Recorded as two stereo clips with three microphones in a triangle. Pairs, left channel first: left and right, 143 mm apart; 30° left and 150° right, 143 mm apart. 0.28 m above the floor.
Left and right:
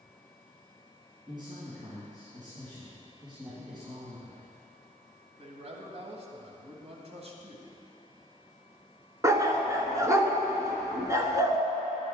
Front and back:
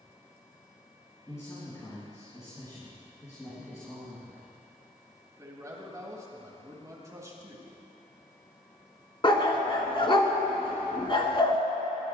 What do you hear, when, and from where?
1.3 s a man speaking: 35° right, 3 m
5.4 s a man speaking: 90° right, 1.8 m
9.2 s a dog barking: 25° right, 1.1 m